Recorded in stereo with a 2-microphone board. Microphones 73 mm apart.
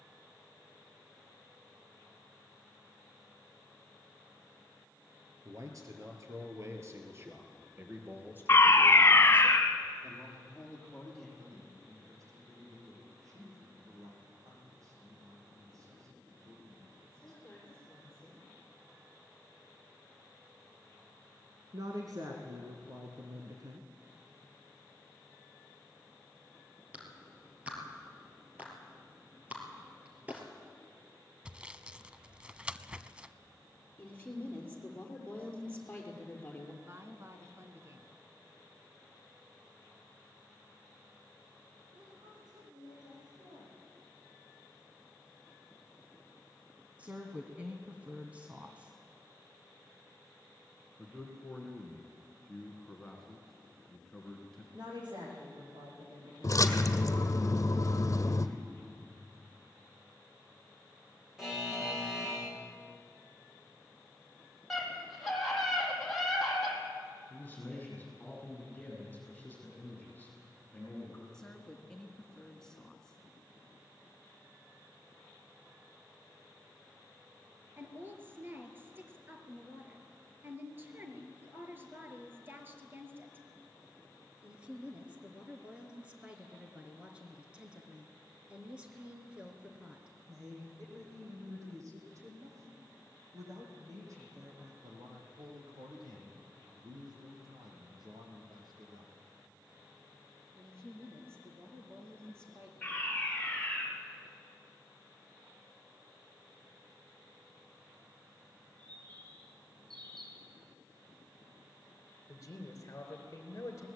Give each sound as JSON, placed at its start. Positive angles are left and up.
{"t": 5.5, "sound": "a man speaking", "side_deg": -50, "distance_m": 4.5}
{"t": 8.5, "sound": "a fire alarm", "side_deg": 30, "distance_m": 2.5}
{"t": 10.0, "sound": "a man speaking", "side_deg": 10, "distance_m": 8.0}
{"t": 11.4, "sound": "a man speaking", "side_deg": -45, "distance_m": 9.5}
{"t": 17.1, "sound": "a woman speaking", "side_deg": 20, "distance_m": 5.5}
{"t": 21.7, "sound": "a woman speaking", "side_deg": -55, "distance_m": 2.0}
{"t": 26.9, "sound": "a clap", "side_deg": -20, "distance_m": 3.5}
{"t": 31.4, "sound": "sawing", "side_deg": -15, "distance_m": 0.6}
{"t": 34.0, "sound": "a woman speaking", "side_deg": 20, "distance_m": 5.0}
{"t": 36.8, "sound": "a woman speaking", "side_deg": -35, "distance_m": 2.5}
{"t": 41.9, "sound": "a woman speaking", "side_deg": -65, "distance_m": 9.5}
{"t": 47.0, "sound": "a woman speaking", "side_deg": -20, "distance_m": 1.7}
{"t": 51.0, "sound": "a man speaking", "side_deg": 5, "distance_m": 2.5}
{"t": 54.7, "sound": "a woman speaking", "side_deg": -75, "distance_m": 9.5}
{"t": 56.4, "sound": "a splash", "side_deg": 40, "distance_m": 1.6}
{"t": 61.4, "sound": "a buzzer", "side_deg": -5, "distance_m": 8.0}
{"t": 64.7, "sound": "a scream", "side_deg": 5, "distance_m": 8.5}
{"t": 67.3, "sound": "a man speaking", "side_deg": 20, "distance_m": 9.0}
{"t": 71.3, "sound": "a woman speaking", "side_deg": 10, "distance_m": 2.0}
{"t": 77.8, "sound": "a woman speaking", "side_deg": -25, "distance_m": 3.5}
{"t": 84.4, "sound": "a woman speaking", "side_deg": -15, "distance_m": 3.0}
{"t": 90.3, "sound": "a woman speaking", "side_deg": -45, "distance_m": 7.0}
{"t": 94.8, "sound": "a man speaking", "side_deg": -75, "distance_m": 6.5}
{"t": 100.5, "sound": "a woman speaking", "side_deg": -35, "distance_m": 4.0}
{"t": 102.8, "sound": "a fire alarm", "side_deg": 15, "distance_m": 6.5}
{"t": 108.8, "sound": "a bird", "side_deg": -75, "distance_m": 5.5}
{"t": 112.3, "sound": "a man speaking", "side_deg": 35, "distance_m": 3.0}